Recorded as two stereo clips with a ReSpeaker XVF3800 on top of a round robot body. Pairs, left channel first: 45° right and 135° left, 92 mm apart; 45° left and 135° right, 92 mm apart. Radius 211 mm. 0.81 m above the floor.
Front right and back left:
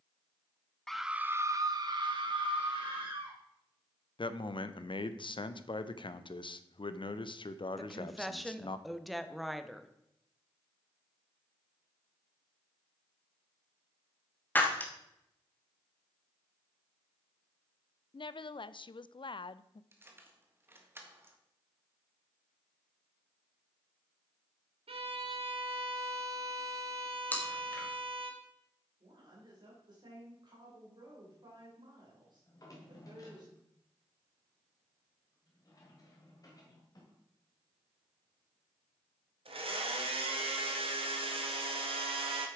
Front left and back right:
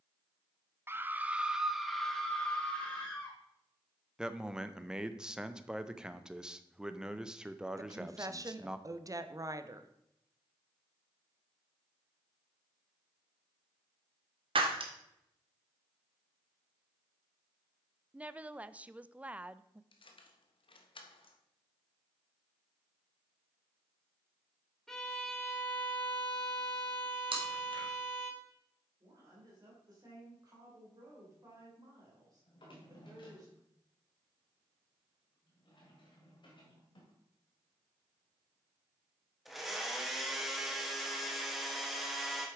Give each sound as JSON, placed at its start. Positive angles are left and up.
{"t": 0.9, "sound": "a scream", "azimuth_deg": -125, "distance_m": 0.8}
{"t": 4.2, "sound": "a man speaking", "azimuth_deg": -55, "distance_m": 0.8}
{"t": 7.8, "sound": "a woman speaking", "azimuth_deg": -135, "distance_m": 0.9}
{"t": 14.6, "sound": "breaking glass", "azimuth_deg": -115, "distance_m": 1.3}
{"t": 18.1, "sound": "a woman speaking", "azimuth_deg": -60, "distance_m": 0.5}
{"t": 19.9, "sound": "keys jangling", "azimuth_deg": 70, "distance_m": 1.1}
{"t": 24.9, "sound": "a violin", "azimuth_deg": 130, "distance_m": 1.7}
{"t": 27.3, "sound": "chewing", "azimuth_deg": -115, "distance_m": 2.5}
{"t": 29.0, "sound": "a woman speaking", "azimuth_deg": 175, "distance_m": 3.5}
{"t": 32.5, "sound": "a drawer", "azimuth_deg": 5, "distance_m": 1.7}
{"t": 39.5, "sound": "a blender", "azimuth_deg": 135, "distance_m": 1.2}